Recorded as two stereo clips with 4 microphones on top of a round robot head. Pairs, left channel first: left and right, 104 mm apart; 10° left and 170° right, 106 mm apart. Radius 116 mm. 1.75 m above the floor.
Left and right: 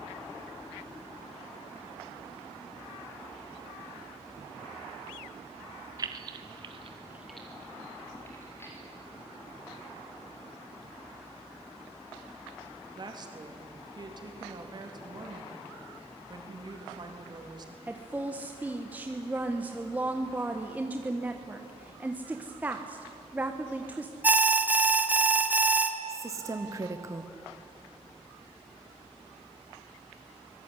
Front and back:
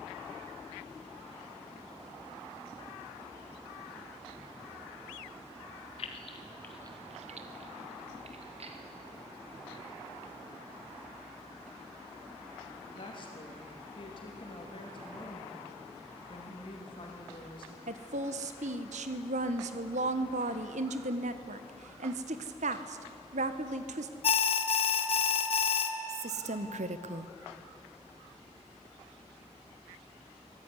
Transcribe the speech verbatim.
At full speed, she runs her long body into the network and sticks fast, rapidly twisting. System critical.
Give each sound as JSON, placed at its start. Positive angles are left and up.
{"t": 6.0, "sound": "keys jangling", "azimuth_deg": -40, "distance_m": 1.4}
{"t": 12.9, "sound": "a woman speaking", "azimuth_deg": -40, "distance_m": 3.5}
{"t": 17.9, "sound": "a woman speaking", "azimuth_deg": -170, "distance_m": 1.2}
{"t": 24.2, "sound": "an alarm", "azimuth_deg": -15, "distance_m": 1.8}
{"t": 26.1, "sound": "a woman speaking", "azimuth_deg": -155, "distance_m": 1.1}